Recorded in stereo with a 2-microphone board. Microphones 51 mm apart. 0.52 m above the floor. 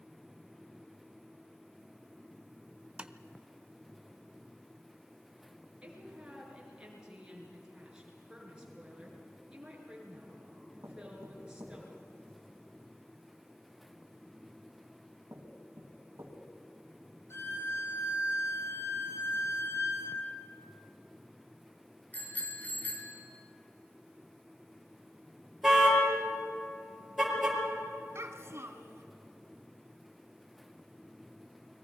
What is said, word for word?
If you have an empty and attached furnace boiler, you might bring that along, filled with a stove.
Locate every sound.
3.0 s tapping: 20° right (ahead or behind), 0.7 m
5.8 s a woman speaking: 15° right (ahead or behind), 7 m
10.8 s knocking: 55° right (ahead or behind), 3.5 m
17.3 s a violin: 55° left (ahead or behind), 3 m
22.1 s a bicycle bell: 30° left (ahead or behind), 5.5 m
25.6 s a car horn: 5° right (ahead or behind), 5.5 m
28.1 s a child speaking: 60° right (ahead or behind), 2.5 m